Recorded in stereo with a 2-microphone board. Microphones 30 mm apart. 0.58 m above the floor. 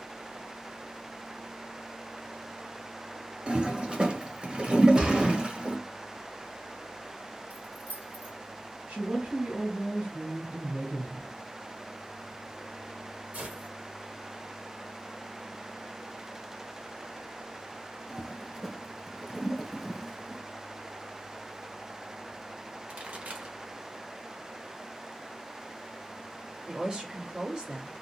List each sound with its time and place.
3.5 s a toilet flushing: 30° right (ahead or behind), 1.0 m
5.0 s a gunshot: 30° right (ahead or behind), 2 m
7.5 s keys jangling: 70° left (ahead or behind), 0.9 m
8.9 s a woman speaking: 60° right (ahead or behind), 1.9 m
13.3 s a gunshot: 50° right (ahead or behind), 2.0 m
18.1 s a toilet flushing: 10° right (ahead or behind), 1.3 m
22.9 s a pop: 50° right (ahead or behind), 1.2 m
26.7 s a woman speaking: 25° right (ahead or behind), 1.2 m